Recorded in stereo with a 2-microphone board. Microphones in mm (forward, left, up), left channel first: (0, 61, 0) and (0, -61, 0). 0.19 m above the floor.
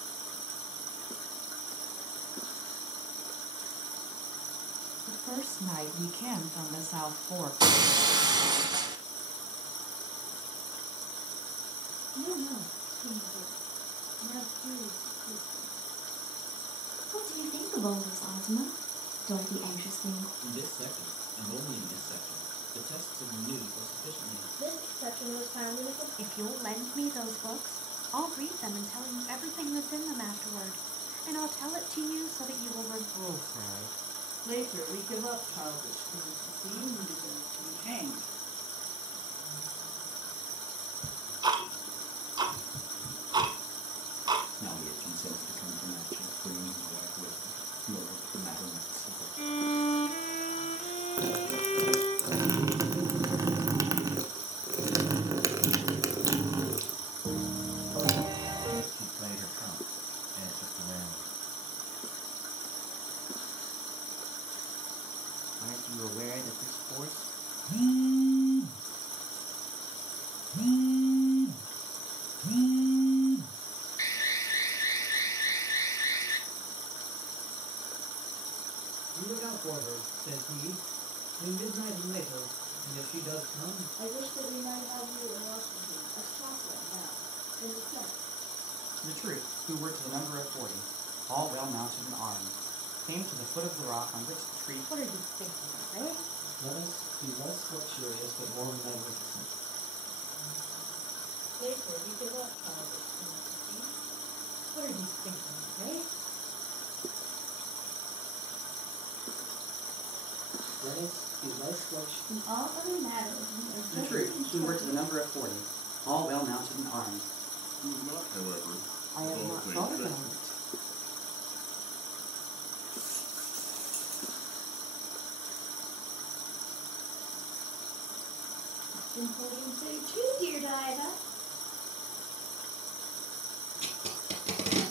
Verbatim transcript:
The first night we camped on the South Fork. No, no. What do you think of all this, Ozma? Don't be anxious, then. In this second, and only in this second, the tests of the news are sufficiently... This section was found in a book. If you'll lend me those books, I'll read them and tell you everything that's in them afterward. And I'll tell it to you so that you will remember. Okay. Later, we give up childish fantasy and deserve to be hanged. Now he has consented to come to Natchez, bringing his wife with him. Nor the matter not simple. She played her trump and took the round. Aren't you aware that this force You look out for her, says he, between midnight and later, and if she does come... I wish that we might have you in Washington as chocolate now, in the tent. The troop, who were to the number of forty, all well mounted and armed, came to the foot of the rock on which the tree... What are you thinking of, eh? Let us be less luxurious but more magnificent. Later, we give up childish fantasy. What are you thinking of, eh? Let us be less luxurious. In all other matters, we are the troop, who were to the number of forty, all well mounted and armed. Do not, however, I have not thought about it. Important say too, dear Diva.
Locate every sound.
5.1 s a woman speaking: 15° right (ahead or behind), 1.1 m
7.6 s breaking glass: 35° right (ahead or behind), 1.0 m
12.2 s a woman speaking: 40° right (ahead or behind), 4.5 m
17.1 s a woman speaking: 30° left (ahead or behind), 2.5 m
20.4 s a man speaking: 50° right (ahead or behind), 2.5 m
24.6 s a woman speaking: 65° right (ahead or behind), 4.5 m
26.2 s a woman speaking: 5° right (ahead or behind), 1.1 m
33.1 s a man speaking: 25° right (ahead or behind), 1.2 m
34.5 s a woman speaking: 15° right (ahead or behind), 1.4 m
36.6 s a woman speaking: 65° right (ahead or behind), 3 m
41.0 s ticking: 35° right (ahead or behind), 1.2 m
44.6 s a man speaking: 20° left (ahead or behind), 1.8 m
49.4 s a violin: 70° left (ahead or behind), 0.6 m
51.2 s dripping: 25° right (ahead or behind), 0.7 m
57.2 s a piano: 35° right (ahead or behind), 0.8 m
58.9 s a man speaking: 30° right (ahead or behind), 1.9 m
65.6 s a man speaking: 15° right (ahead or behind), 1.4 m
67.7 s a phone buzzing: 60° left (ahead or behind), 1.5 m
74.0 s an alarm: 25° left (ahead or behind), 0.9 m
79.2 s a man speaking: 40° right (ahead or behind), 2.5 m
84.0 s a woman speaking: 50° right (ahead or behind), 2.5 m
89.0 s a man speaking: 25° right (ahead or behind), 1.5 m
94.9 s a woman speaking: 20° left (ahead or behind), 1.1 m
96.6 s a man speaking: 45° right (ahead or behind), 5.5 m
101.6 s a woman speaking: 60° right (ahead or behind), 5 m
104.8 s a woman speaking: 50° right (ahead or behind), 2.5 m
110.8 s a man speaking: 65° right (ahead or behind), 4.5 m
112.3 s a woman speaking: 40° right (ahead or behind), 1.2 m
113.9 s a man speaking: 15° left (ahead or behind), 2.0 m
117.8 s a man speaking: 25° left (ahead or behind), 1.5 m
119.2 s a woman speaking: 30° right (ahead or behind), 1.5 m
122.9 s a rattle: 60° right (ahead or behind), 3.5 m
128.9 s a woman speaking: 55° left (ahead or behind), 3 m
133.8 s tape being pulled: 65° right (ahead or behind), 2 m